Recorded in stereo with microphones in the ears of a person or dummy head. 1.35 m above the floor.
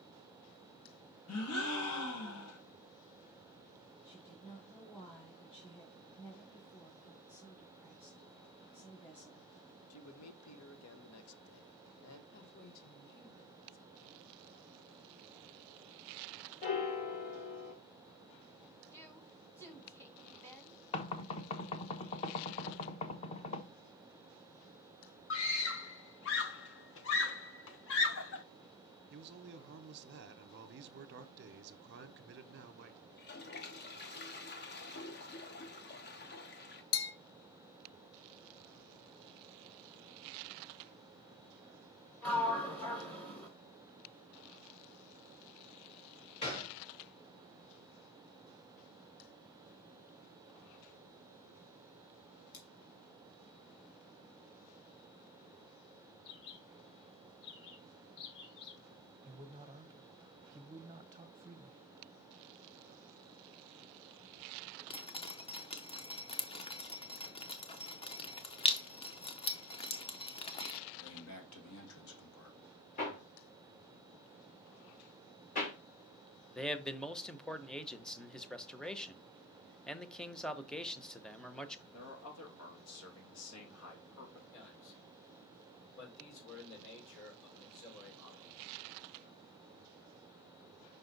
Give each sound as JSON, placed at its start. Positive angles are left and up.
{"t": 1.3, "sound": "a gasp", "side_deg": 85, "distance_m": 2.0}
{"t": 4.0, "sound": "a woman speaking", "side_deg": 25, "distance_m": 2.5}
{"t": 9.9, "sound": "a man speaking", "side_deg": 80, "distance_m": 0.9}
{"t": 12.3, "sound": "a woman speaking", "side_deg": 50, "distance_m": 1.8}
{"t": 16.6, "sound": "a piano", "side_deg": 45, "distance_m": 1.3}
{"t": 18.9, "sound": "a woman speaking", "side_deg": 15, "distance_m": 1.6}
{"t": 20.9, "sound": "knocking", "side_deg": 35, "distance_m": 0.8}
{"t": 25.3, "sound": "a scream", "side_deg": 65, "distance_m": 1.0}
{"t": 29.1, "sound": "a man speaking", "side_deg": -55, "distance_m": 0.8}
{"t": 33.1, "sound": "a toilet flushing", "side_deg": 50, "distance_m": 0.8}
{"t": 36.9, "sound": "a bell", "side_deg": 75, "distance_m": 1.3}
{"t": 42.2, "sound": "a sliding door", "side_deg": 10, "distance_m": 1.1}
{"t": 46.4, "sound": "a gunshot", "side_deg": 35, "distance_m": 1.9}
{"t": 52.5, "sound": "scissors", "side_deg": 75, "distance_m": 2.5}
{"t": 56.2, "sound": "a bird", "side_deg": 60, "distance_m": 3.5}
{"t": 59.2, "sound": "a man speaking", "side_deg": -15, "distance_m": 0.6}
{"t": 64.9, "sound": "dripping", "side_deg": 30, "distance_m": 0.6}
{"t": 70.9, "sound": "a man speaking", "side_deg": 80, "distance_m": 1.6}
{"t": 73.0, "sound": "hammering", "side_deg": 45, "distance_m": 2.5}
{"t": 76.5, "sound": "a man speaking", "side_deg": 5, "distance_m": 0.8}
{"t": 81.9, "sound": "a man speaking", "side_deg": 80, "distance_m": 2.5}
{"t": 84.5, "sound": "a man speaking", "side_deg": 70, "distance_m": 4.0}